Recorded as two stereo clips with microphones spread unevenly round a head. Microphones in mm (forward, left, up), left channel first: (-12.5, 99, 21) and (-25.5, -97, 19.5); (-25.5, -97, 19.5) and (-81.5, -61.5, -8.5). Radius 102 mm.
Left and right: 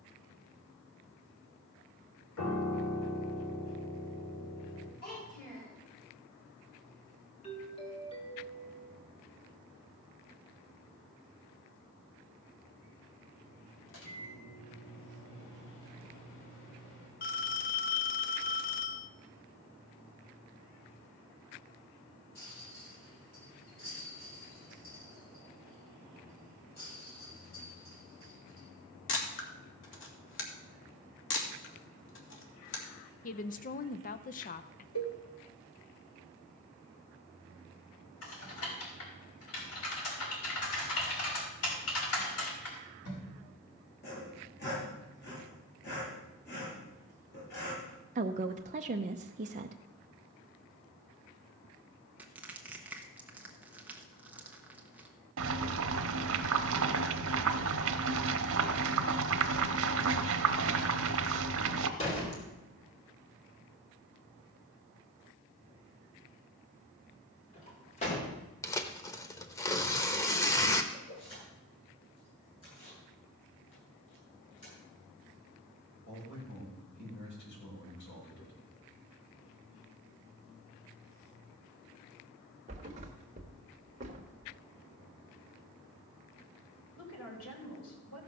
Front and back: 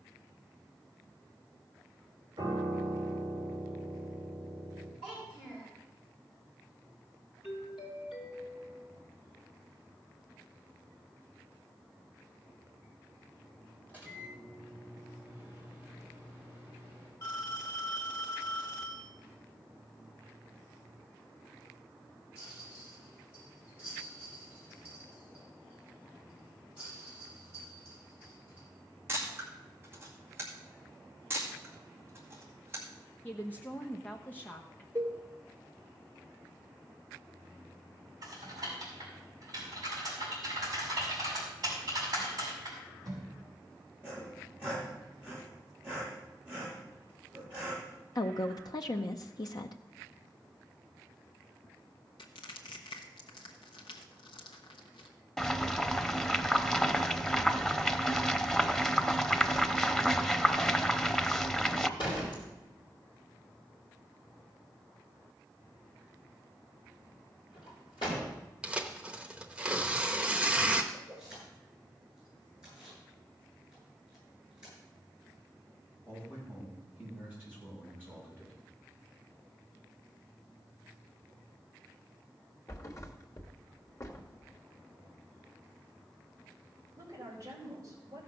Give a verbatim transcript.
He had been strolling about the shop. I will go with pleasure, miss, he said. All the way home, he nursed his woe and exalted it. Look at our generals. What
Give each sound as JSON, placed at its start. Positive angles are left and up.
{"t": 2.4, "sound": "a piano", "azimuth_deg": 100, "distance_m": 2.5}
{"t": 5.0, "sound": "a child speaking", "azimuth_deg": 40, "distance_m": 4.5}
{"t": 7.4, "sound": "a doorbell", "azimuth_deg": 25, "distance_m": 2.0}
{"t": 13.9, "sound": "a microwave", "azimuth_deg": 55, "distance_m": 3.0}
{"t": 17.2, "sound": "a phone ringing", "azimuth_deg": 35, "distance_m": 0.7}
{"t": 22.4, "sound": "a rattle", "azimuth_deg": 40, "distance_m": 6.5}
{"t": 29.1, "sound": "a camera shutter", "azimuth_deg": 95, "distance_m": 2.0}
{"t": 33.2, "sound": "a woman speaking", "azimuth_deg": 55, "distance_m": 0.6}
{"t": 35.0, "sound": "a cowbell", "azimuth_deg": 80, "distance_m": 1.5}
{"t": 38.2, "sound": "typing on a keyboard", "azimuth_deg": 90, "distance_m": 4.5}
{"t": 44.0, "sound": "sawing", "azimuth_deg": 45, "distance_m": 8.0}
{"t": 48.1, "sound": "a woman speaking", "azimuth_deg": -60, "distance_m": 0.6}
{"t": 52.2, "sound": "crushing", "azimuth_deg": -10, "distance_m": 1.1}
{"t": 55.4, "sound": "boiling", "azimuth_deg": -105, "distance_m": 0.9}
{"t": 62.0, "sound": "a door slam", "azimuth_deg": 25, "distance_m": 2.5}
{"t": 68.6, "sound": "tearing paper", "azimuth_deg": 30, "distance_m": 0.7}
{"t": 70.9, "sound": "keys jangling", "azimuth_deg": 30, "distance_m": 8.0}
{"t": 76.1, "sound": "a man speaking", "azimuth_deg": 45, "distance_m": 5.5}
{"t": 82.7, "sound": "a thud", "azimuth_deg": -40, "distance_m": 1.2}
{"t": 87.0, "sound": "a woman speaking", "azimuth_deg": 90, "distance_m": 4.5}